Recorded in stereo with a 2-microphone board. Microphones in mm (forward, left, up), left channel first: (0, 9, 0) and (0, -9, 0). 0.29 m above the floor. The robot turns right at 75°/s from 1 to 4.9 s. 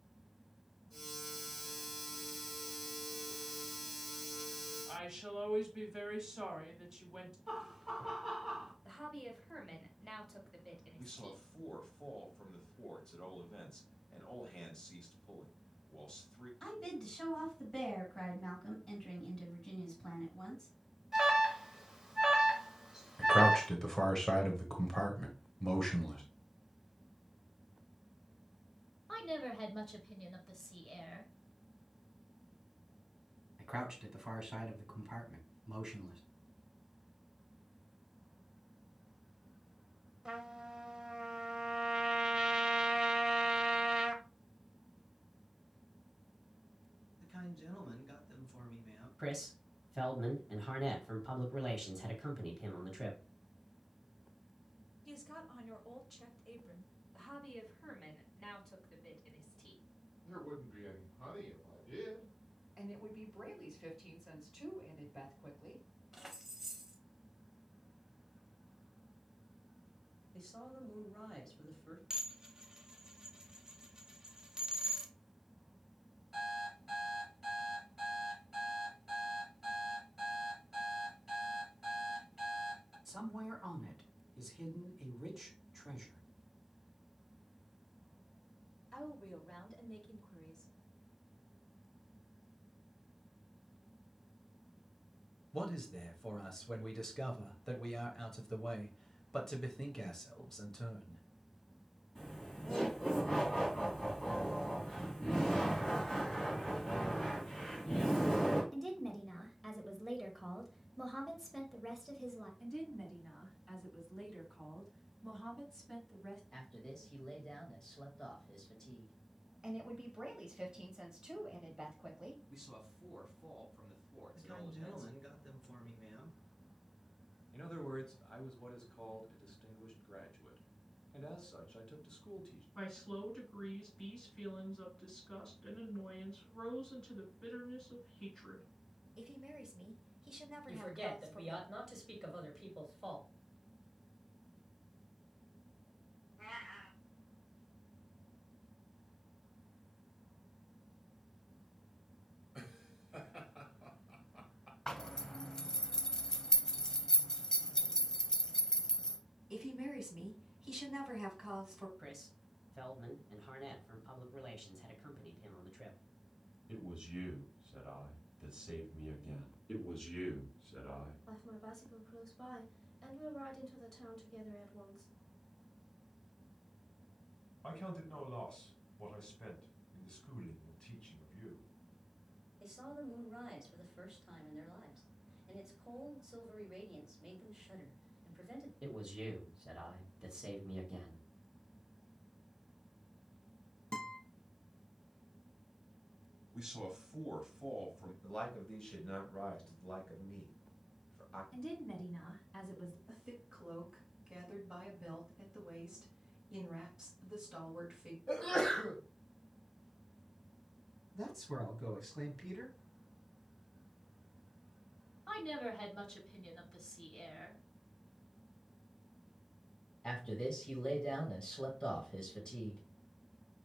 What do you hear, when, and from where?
4.9 s a woman speaking: 25° right (ahead or behind), 1.2 m; by 7.4 s 20° right (ahead or behind), 1.2 m
7.5 s laughter: 5° right (ahead or behind), 1.0 m
8.8 s a woman speaking: centre (ahead or behind), 1.3 m
11.0 s a man speaking: 40° left (ahead or behind), 1.3 m
16.6 s a woman speaking: 25° left (ahead or behind), 1.8 m
21.1 s an alarm: 25° right (ahead or behind), 1.2 m
23.2 s a man speaking: 20° left (ahead or behind), 0.9 m
29.1 s a woman speaking: 20° left (ahead or behind), 1.0 m
33.6 s a man speaking: 30° right (ahead or behind), 1.6 m
40.2 s a trumpet: 35° right (ahead or behind), 0.5 m
47.2 s a man speaking: centre (ahead or behind), 1.8 m
49.2 s a man speaking: centre (ahead or behind), 1.5 m
55.0 s a woman speaking: 5° left (ahead or behind), 0.9 m
57.1 s a woman speaking: 15° left (ahead or behind), 2.5 m
60.2 s a man speaking: 25° left (ahead or behind), 2.0 m
62.8 s a woman speaking: centre (ahead or behind), 1.5 m
66.1 s keys jangling: 10° right (ahead or behind), 0.7 m
70.3 s a woman speaking: 25° left (ahead or behind), 1.3 m
72.1 s dishes clattering: 30° right (ahead or behind), 0.6 m
76.3 s an alarm clock: 15° right (ahead or behind), 3.5 m
83.0 s a woman speaking: 10° right (ahead or behind), 1.9 m
88.9 s a woman speaking: 30° left (ahead or behind), 1.9 m
95.5 s a man speaking: 30° left (ahead or behind), 1.0 m
102.2 s laughter: 5° left (ahead or behind), 2.5 m
108.7 s a woman speaking: 10° left (ahead or behind), 1.0 m
112.6 s a woman speaking: 15° left (ahead or behind), 2.5 m
116.5 s a man speaking: 30° left (ahead or behind), 1.4 m
119.6 s a woman speaking: 40° right (ahead or behind), 1.5 m
122.5 s a man speaking: 25° right (ahead or behind), 3 m
124.3 s a man speaking: 20° right (ahead or behind), 3.5 m
127.5 s a man speaking: 45° left (ahead or behind), 1.3 m
132.8 s a woman speaking: 30° left (ahead or behind), 3 m
139.2 s a woman speaking: 30° right (ahead or behind), 1.1 m
140.7 s a woman speaking: 5° right (ahead or behind), 1.5 m
146.4 s a cat meowing: 15° left (ahead or behind), 2.0 m
152.6 s laughter: 20° right (ahead or behind), 1.3 m
154.9 s a zipper: 30° left (ahead or behind), 0.7 m
159.5 s a woman speaking: 25° right (ahead or behind), 2.0 m
162.0 s a man speaking: centre (ahead or behind), 1.3 m
166.7 s a man speaking: 40° right (ahead or behind), 1.4 m
169.7 s a man speaking: 15° left (ahead or behind), 2.5 m
171.3 s a woman speaking: 20° left (ahead or behind), 1.2 m
177.6 s a man speaking: 50° left (ahead or behind), 1.9 m
182.6 s a woman speaking: 25° right (ahead or behind), 1.7 m
188.8 s a man speaking: 25° right (ahead or behind), 1.3 m
193.9 s a guitar: 60° left (ahead or behind), 0.7 m
196.5 s a man speaking: 20° right (ahead or behind), 1.4 m
198.2 s a man speaking: 40° left (ahead or behind), 1.2 m
201.5 s a woman speaking: 35° left (ahead or behind), 2.5 m
203.1 s a woman speaking: 15° right (ahead or behind), 1.3 m
208.3 s a sneeze: 40° left (ahead or behind), 1.6 m
211.2 s a man speaking: 5° left (ahead or behind), 1.4 m
215.3 s a woman speaking: 35° left (ahead or behind), 1.9 m
220.0 s a man speaking: 40° left (ahead or behind), 2 m